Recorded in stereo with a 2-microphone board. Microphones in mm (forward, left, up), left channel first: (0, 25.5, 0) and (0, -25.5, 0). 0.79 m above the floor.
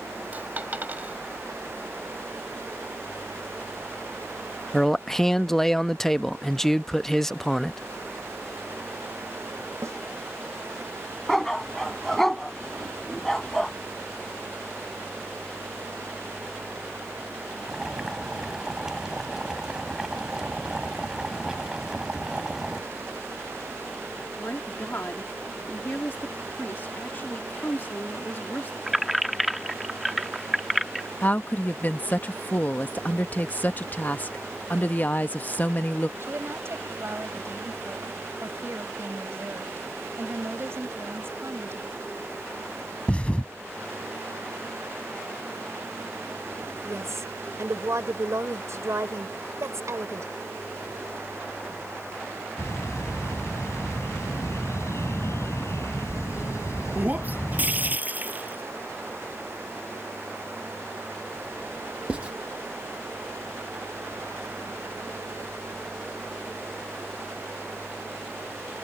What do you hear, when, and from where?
0.3 s a dropped coin: 35° right (ahead or behind)
4.7 s a man speaking: 5° left (ahead or behind)
9.8 s a snare drum: 75° right (ahead or behind)
11.3 s a dog barking: 5° left (ahead or behind)
17.7 s boiling: 10° right (ahead or behind)
24.4 s a woman speaking: 45° left (ahead or behind)
28.9 s keys jangling: centre (ahead or behind)
31.2 s a woman speaking: 35° left (ahead or behind)
36.2 s a woman speaking: 55° right (ahead or behind)
43.1 s a thud: 25° left (ahead or behind)
46.8 s a woman speaking: 75° right (ahead or behind)
52.6 s a bird: 75° left (ahead or behind)
57.0 s breaking glass: 35° right (ahead or behind)
62.1 s writing: 25° right (ahead or behind)